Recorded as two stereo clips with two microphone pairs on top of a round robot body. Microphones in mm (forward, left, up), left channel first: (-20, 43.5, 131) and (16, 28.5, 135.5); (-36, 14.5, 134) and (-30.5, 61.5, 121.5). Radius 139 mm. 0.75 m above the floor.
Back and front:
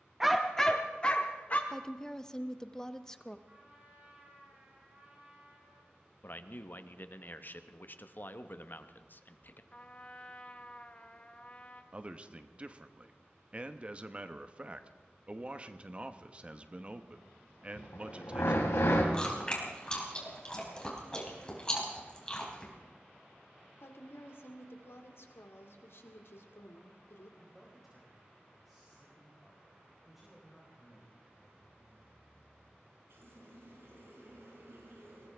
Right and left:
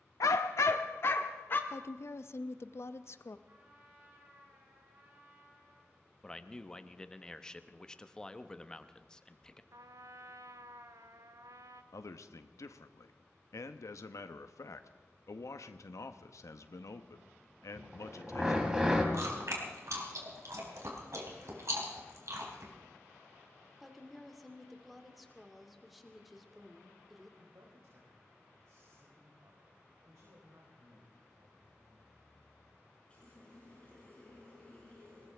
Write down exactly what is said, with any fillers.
by comparison with the blotted scroll. But I knew I needed an airship in which to fly over the mountains and pick it. Others think differently, and as a matter of fact, a Washington office has been opened, and much attention. By comparison with the blotted scrawls which she had just burned, it looked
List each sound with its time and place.
0.2 s a dog barking: 105° right, 0.5 m; by 1.6 s 145° right, 1.0 m
1.7 s a woman speaking: 135° right, 0.8 m
3.5 s a trumpet: 35° left, 5.5 m
6.2 s a man speaking: straight behind, 1.1 m
9.7 s a trumpet: 95° left, 0.9 m
11.9 s a man speaking: 85° right, 1.0 m
17.8 s a drill: 160° left, 3 m
19.1 s chewing: 90° left, 4 m
23.8 s a woman speaking: 170° left, 2 m
27.4 s a man speaking: 65° left, 4 m
33.1 s a running tap: 30° right, 6.5 m